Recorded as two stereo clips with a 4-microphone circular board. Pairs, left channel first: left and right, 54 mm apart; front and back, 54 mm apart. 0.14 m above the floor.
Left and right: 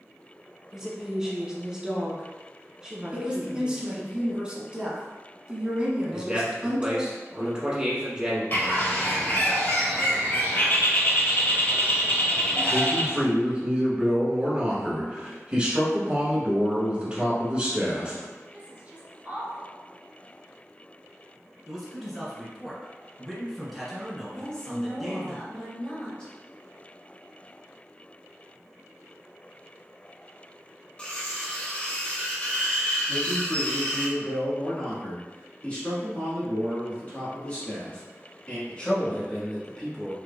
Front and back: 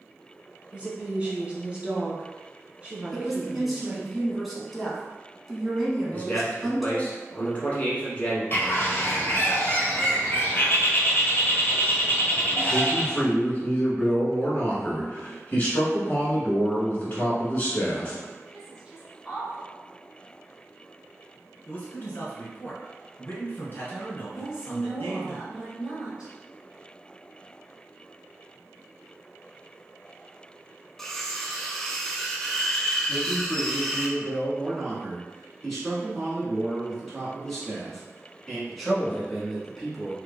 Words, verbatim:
Is it because she is this dog? She might it was the instrument of universal death. The uranium was death took place on the twenty-eighth of January. Taking free with neither bell nor knocker, he struck upon the door with the top of his staff. It was Kutuzov's report, written from Tataronovitz on the day of the... Why not? Taking free with neither bell nor knocker, he struck upon the door with the top of his staff. And the trouble had been that the people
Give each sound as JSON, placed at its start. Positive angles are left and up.
{"t": 0.7, "sound": "a woman speaking", "azimuth_deg": -155, "distance_m": 1.1}
{"t": 3.1, "sound": "a woman speaking", "azimuth_deg": -95, "distance_m": 1.1}
{"t": 6.1, "sound": "a man speaking", "azimuth_deg": -30, "distance_m": 1.1}
{"t": 8.5, "sound": "a bird", "azimuth_deg": 45, "distance_m": 1.2}
{"t": 12.7, "sound": "a man speaking", "azimuth_deg": -35, "distance_m": 1.5}
{"t": 18.5, "sound": "a woman speaking", "azimuth_deg": -105, "distance_m": 1.8}
{"t": 21.7, "sound": "a man speaking", "azimuth_deg": 5, "distance_m": 1.5}
{"t": 24.4, "sound": "a woman speaking", "azimuth_deg": 130, "distance_m": 1.7}
{"t": 31.0, "sound": "cutlery clinking", "azimuth_deg": 65, "distance_m": 0.8}
{"t": 33.1, "sound": "a man speaking", "azimuth_deg": 80, "distance_m": 1.6}
{"t": 38.7, "sound": "a man speaking", "azimuth_deg": 80, "distance_m": 1.1}